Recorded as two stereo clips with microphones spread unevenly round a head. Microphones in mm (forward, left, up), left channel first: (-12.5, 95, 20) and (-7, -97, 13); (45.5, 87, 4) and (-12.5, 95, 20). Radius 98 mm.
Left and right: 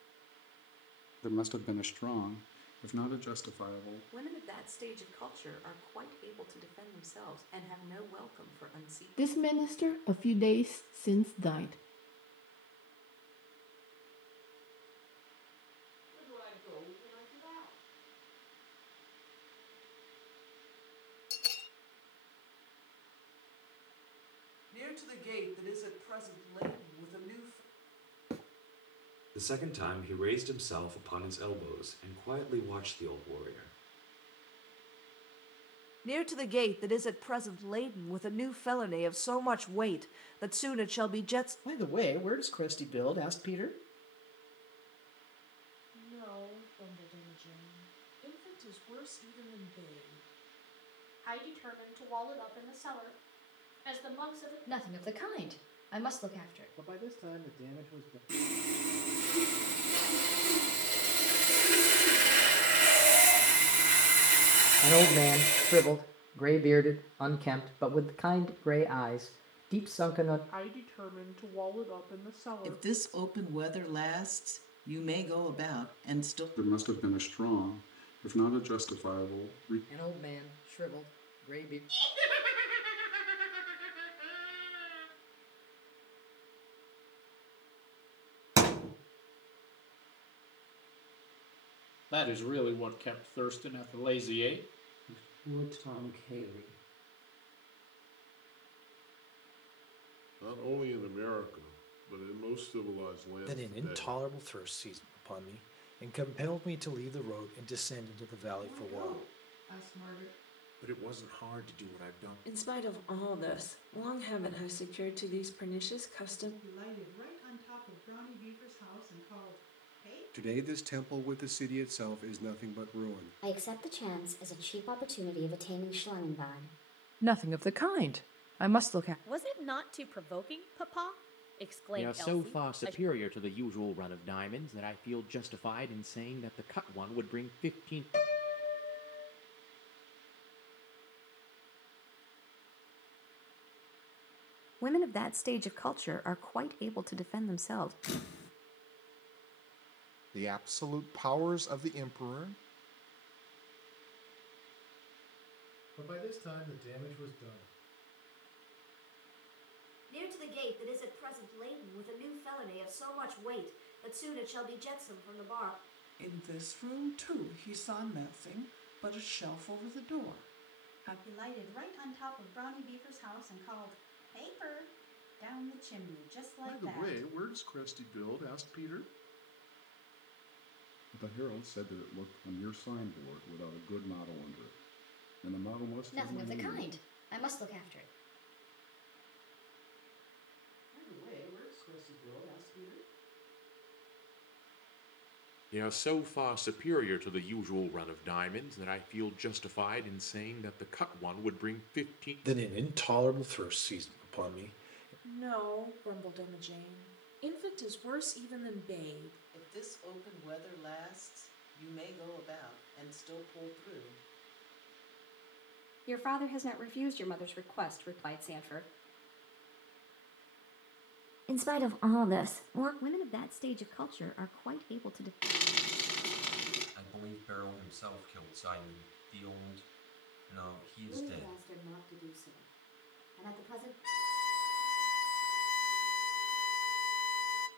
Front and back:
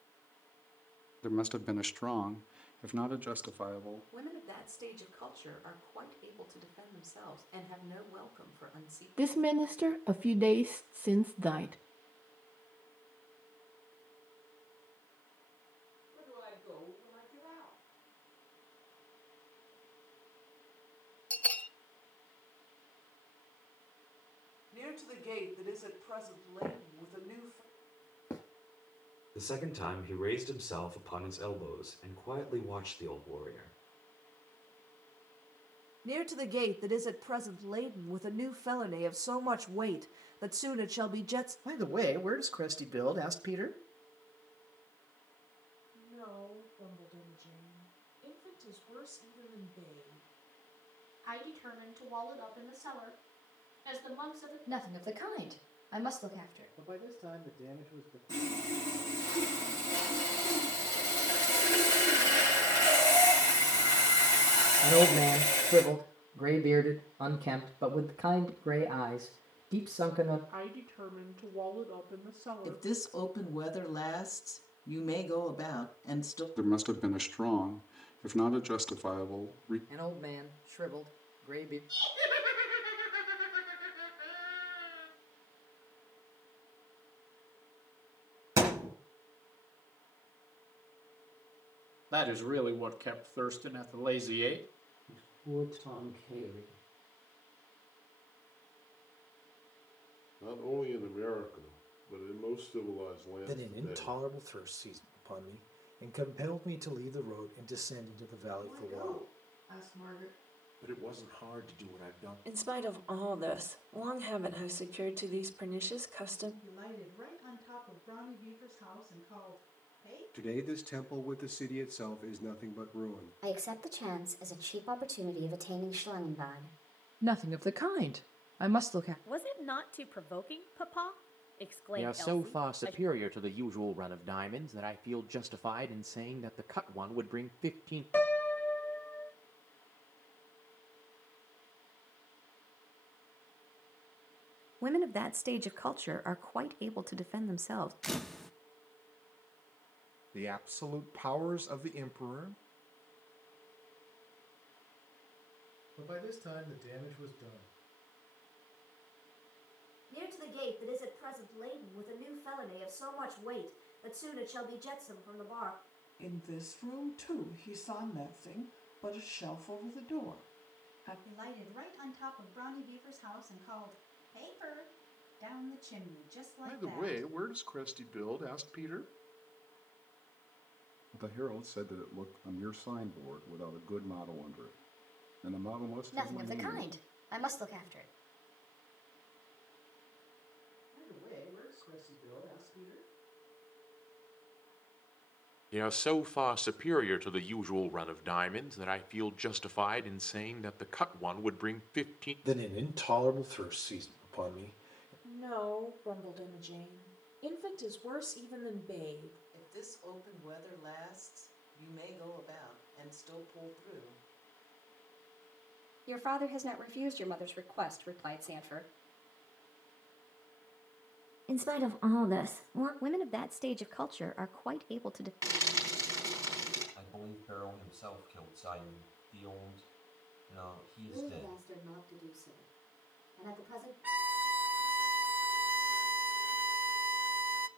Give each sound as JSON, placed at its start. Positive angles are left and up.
{"t": 1.2, "sound": "a man speaking", "azimuth_deg": 20, "distance_m": 0.8}
{"t": 4.1, "sound": "a woman speaking", "azimuth_deg": -165, "distance_m": 3.5}
{"t": 9.2, "sound": "a woman speaking", "azimuth_deg": 105, "distance_m": 0.7}
{"t": 16.1, "sound": "a woman speaking", "azimuth_deg": -170, "distance_m": 9.5}
{"t": 21.3, "sound": "a bell", "azimuth_deg": 70, "distance_m": 0.5}
{"t": 24.7, "sound": "a woman speaking", "azimuth_deg": -125, "distance_m": 6.5}
{"t": 26.6, "sound": "footsteps", "azimuth_deg": -135, "distance_m": 1.5}
{"t": 29.4, "sound": "a man speaking", "azimuth_deg": -85, "distance_m": 3.0}
{"t": 36.0, "sound": "a woman speaking", "azimuth_deg": 180, "distance_m": 0.7}
{"t": 41.6, "sound": "a man speaking", "azimuth_deg": 150, "distance_m": 1.7}
{"t": 45.9, "sound": "a woman speaking", "azimuth_deg": -155, "distance_m": 6.0}
{"t": 51.2, "sound": "a woman speaking", "azimuth_deg": -165, "distance_m": 8.5}
{"t": 54.7, "sound": "a woman speaking", "azimuth_deg": -175, "distance_m": 4.0}
{"t": 56.8, "sound": "a man speaking", "azimuth_deg": -145, "distance_m": 1.8}
{"t": 58.3, "sound": "sawing", "azimuth_deg": -140, "distance_m": 6.5}
{"t": 64.8, "sound": "a man speaking", "azimuth_deg": -175, "distance_m": 1.2}
{"t": 70.5, "sound": "a woman speaking", "azimuth_deg": -175, "distance_m": 1.5}
{"t": 72.6, "sound": "a woman speaking", "azimuth_deg": -40, "distance_m": 1.5}
{"t": 76.6, "sound": "a man speaking", "azimuth_deg": 80, "distance_m": 2.0}
{"t": 79.9, "sound": "a man speaking", "azimuth_deg": 140, "distance_m": 1.9}
{"t": 81.9, "sound": "laughter", "azimuth_deg": -155, "distance_m": 7.5}
{"t": 88.6, "sound": "a thud", "azimuth_deg": -160, "distance_m": 2.5}
{"t": 92.1, "sound": "a man speaking", "azimuth_deg": 155, "distance_m": 2.5}
{"t": 95.1, "sound": "a woman speaking", "azimuth_deg": -135, "distance_m": 2.5}
{"t": 100.4, "sound": "a man speaking", "azimuth_deg": -85, "distance_m": 2.0}
{"t": 103.5, "sound": "a man speaking", "azimuth_deg": -175, "distance_m": 1.0}
{"t": 108.6, "sound": "a woman speaking", "azimuth_deg": -150, "distance_m": 8.0}
{"t": 110.8, "sound": "a man speaking", "azimuth_deg": -120, "distance_m": 2.5}
{"t": 112.5, "sound": "a woman speaking", "azimuth_deg": 130, "distance_m": 2.0}
{"t": 116.6, "sound": "a woman speaking", "azimuth_deg": -135, "distance_m": 9.0}
{"t": 120.3, "sound": "a man speaking", "azimuth_deg": -65, "distance_m": 1.1}
{"t": 123.4, "sound": "a woman speaking", "azimuth_deg": 160, "distance_m": 2.5}
{"t": 127.2, "sound": "a woman speaking", "azimuth_deg": -155, "distance_m": 0.5}
{"t": 129.3, "sound": "a woman speaking", "azimuth_deg": 0, "distance_m": 0.7}
{"t": 132.0, "sound": "a man speaking", "azimuth_deg": 140, "distance_m": 0.5}
{"t": 138.1, "sound": "a piano", "azimuth_deg": 40, "distance_m": 0.9}
{"t": 144.8, "sound": "a woman speaking", "azimuth_deg": 155, "distance_m": 0.6}
{"t": 148.0, "sound": "a camera shutter", "azimuth_deg": 90, "distance_m": 0.6}
{"t": 150.3, "sound": "a man speaking", "azimuth_deg": -125, "distance_m": 0.6}
{"t": 156.0, "sound": "a man speaking", "azimuth_deg": 175, "distance_m": 6.5}
{"t": 160.1, "sound": "a woman speaking", "azimuth_deg": -145, "distance_m": 8.0}
{"t": 166.2, "sound": "a woman speaking", "azimuth_deg": -55, "distance_m": 2.0}
{"t": 171.2, "sound": "a woman speaking", "azimuth_deg": -165, "distance_m": 5.5}
{"t": 176.7, "sound": "a man speaking", "azimuth_deg": 95, "distance_m": 1.6}
{"t": 181.1, "sound": "a man speaking", "azimuth_deg": 135, "distance_m": 1.2}
{"t": 186.1, "sound": "a woman speaking", "azimuth_deg": 145, "distance_m": 2.5}
{"t": 190.9, "sound": "a man speaking", "azimuth_deg": -175, "distance_m": 6.5}
{"t": 195.7, "sound": "a man speaking", "azimuth_deg": 55, "distance_m": 0.9}
{"t": 202.4, "sound": "a man speaking", "azimuth_deg": -135, "distance_m": 1.6}
{"t": 205.2, "sound": "a woman speaking", "azimuth_deg": -120, "distance_m": 2.5}
{"t": 209.5, "sound": "a woman speaking", "azimuth_deg": 180, "distance_m": 6.0}
{"t": 216.1, "sound": "a woman speaking", "azimuth_deg": 170, "distance_m": 2.5}
{"t": 221.5, "sound": "a woman speaking", "azimuth_deg": -150, "distance_m": 0.8}
{"t": 223.0, "sound": "a woman speaking", "azimuth_deg": 75, "distance_m": 0.6}
{"t": 225.4, "sound": "frying", "azimuth_deg": 175, "distance_m": 4.0}
{"t": 226.9, "sound": "a man speaking", "azimuth_deg": -75, "distance_m": 4.5}
{"t": 231.1, "sound": "a woman speaking", "azimuth_deg": -165, "distance_m": 8.0}
{"t": 234.0, "sound": "a violin", "azimuth_deg": 105, "distance_m": 0.8}